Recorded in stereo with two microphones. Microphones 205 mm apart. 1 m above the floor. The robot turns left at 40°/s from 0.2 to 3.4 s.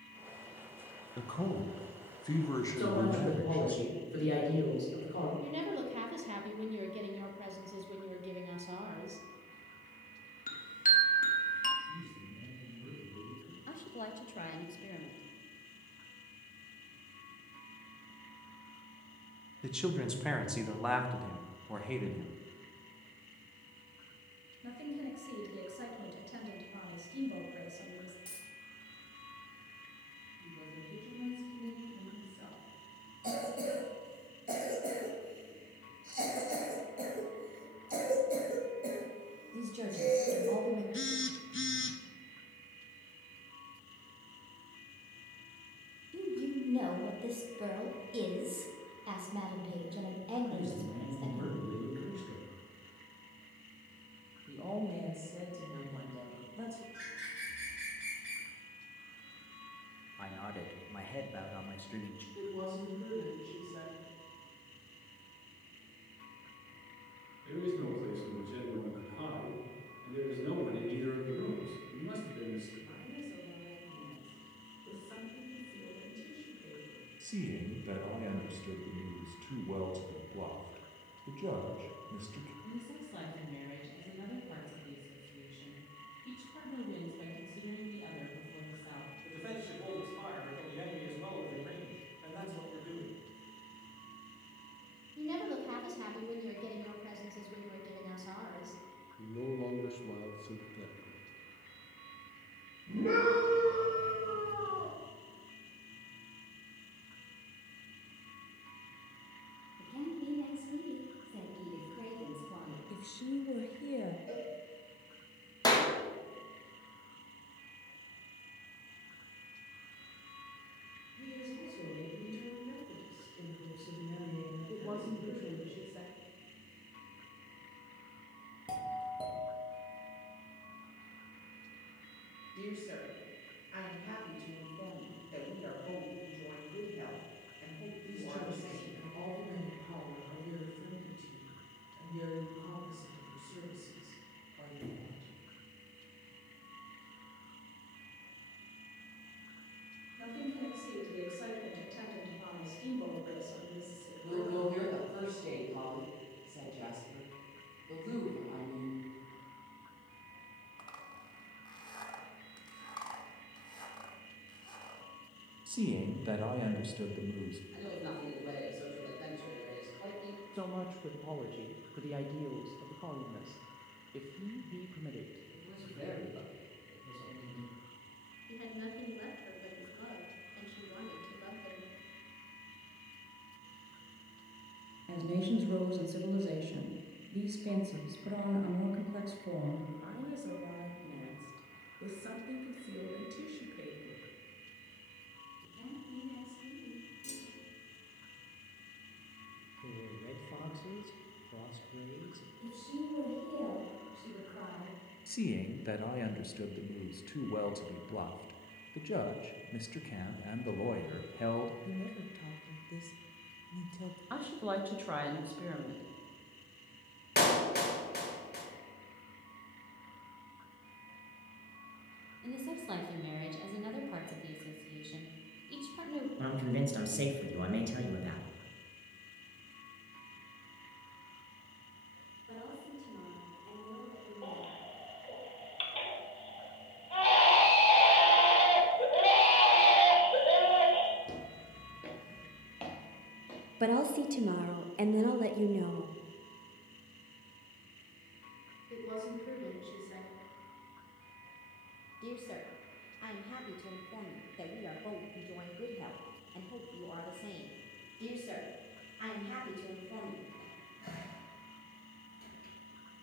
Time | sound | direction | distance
1.2 | a man speaking | 20° left (ahead or behind) | 0.8 m
2.8 | a woman speaking | 85° left | 2 m
5.4 | a woman speaking | 30° right (ahead or behind) | 0.9 m
10.5 | a chime | 40° left (ahead or behind) | 0.9 m
11.9 | a man speaking | 45° right (ahead or behind) | 3 m
13.7 | a woman speaking | 40° left (ahead or behind) | 0.7 m
19.6 | a man speaking | 5° right (ahead or behind) | 0.7 m
24.6 | a woman speaking | 55° right (ahead or behind) | 1.3 m
28.2 | a dropped coin | 25° left (ahead or behind) | 1.2 m
30.4 | a woman speaking | 55° right (ahead or behind) | 2 m
33.2 | a cough | 40° right (ahead or behind) | 1.1 m
39.5 | a woman speaking | 35° right (ahead or behind) | 1.4 m
40.9 | a phone buzzing | 70° left (ahead or behind) | 0.6 m
46.1 | a woman speaking | 25° right (ahead or behind) | 1.5 m
50.5 | a man speaking | 70° right (ahead or behind) | 1.8 m
54.5 | a woman speaking | 10° right (ahead or behind) | 1.0 m
56.9 | a bird | 10° right (ahead or behind) | 3.5 m
60.2 | a man speaking | 10° left (ahead or behind) | 0.8 m
62.4 | a woman speaking | 25° right (ahead or behind) | 2.5 m
67.4 | a man speaking | 75° right (ahead or behind) | 3 m
72.8 | a woman speaking | centre (ahead or behind) | 3 m
77.2 | a man speaking | 40° right (ahead or behind) | 0.8 m
82.6 | a woman speaking | 30° left (ahead or behind) | 1.6 m
89.2 | a man speaking | 10° right (ahead or behind) | 3 m
95.2 | a woman speaking | 15° right (ahead or behind) | 1.5 m
99.2 | a man speaking | 30° left (ahead or behind) | 0.8 m
102.9 | a scream | 50° right (ahead or behind) | 1.9 m
109.8 | a woman speaking | 25° right (ahead or behind) | 1.4 m
112.9 | a woman speaking | 55° left (ahead or behind) | 0.6 m
114.3 | a cowbell | 45° left (ahead or behind) | 2.5 m
115.6 | a clap | 20° left (ahead or behind) | 1.1 m
121.2 | a woman speaking | 50° left (ahead or behind) | 2 m
124.7 | a woman speaking | 10° right (ahead or behind) | 0.9 m
128.7 | a doorbell | 25° right (ahead or behind) | 1.5 m
132.6 | a woman speaking | 40° left (ahead or behind) | 1.6 m
138.0 | a woman speaking | 70° right (ahead or behind) | 2.5 m
144.8 | a squeak | 5° right (ahead or behind) | 1.6 m
150.2 | a woman speaking | 70° right (ahead or behind) | 3 m
154.2 | a woman speaking | 45° right (ahead or behind) | 2.5 m
160.8 | a zipper | 20° left (ahead or behind) | 0.7 m
165.7 | a man speaking | 25° right (ahead or behind) | 0.7 m
167.7 | a man speaking | 80° right | 3.5 m
170.5 | a woman speaking | 5° right (ahead or behind) | 0.5 m
175.5 | a man speaking | 5° right (ahead or behind) | 2.0 m
178.5 | a woman speaking | 80° left | 1.3 m
185.1 | a woman speaking | 55° right (ahead or behind) | 0.9 m
189.9 | a woman speaking | 55° right (ahead or behind) | 1.3 m
195.6 | a woman speaking | 80° right | 3 m
197.2 | a clunk | 35° left (ahead or behind) | 0.5 m
199.8 | a man speaking | 40° left (ahead or behind) | 0.7 m
202.6 | a woman speaking | 75° right (ahead or behind) | 3.5 m
205.3 | a man speaking | 50° left (ahead or behind) | 0.5 m
211.8 | a woman speaking | 45° left (ahead or behind) | 0.6 m
214.3 | a woman speaking | 10° right (ahead or behind) | 0.9 m
217.4 | a clap | 50° left (ahead or behind) | 1.4 m
222.4 | a woman speaking | 25° right (ahead or behind) | 1.1 m
226.4 | a man speaking | 65° right (ahead or behind) | 0.9 m
232.5 | a woman speaking | 80° right | 3 m
234.4 | a baby crying | 30° left (ahead or behind) | 1.1 m
241.3 | footsteps | 20° right (ahead or behind) | 1.1 m
243.8 | a woman speaking | 45° right (ahead or behind) | 0.5 m
248.9 | a woman speaking | 70° left (ahead or behind) | 1.9 m
252.2 | a woman speaking | 25° left (ahead or behind) | 0.7 m
258.2 | a woman speaking | 30° right (ahead or behind) | 2 m
260.6 | a cupboard door | 45° left (ahead or behind) | 1.2 m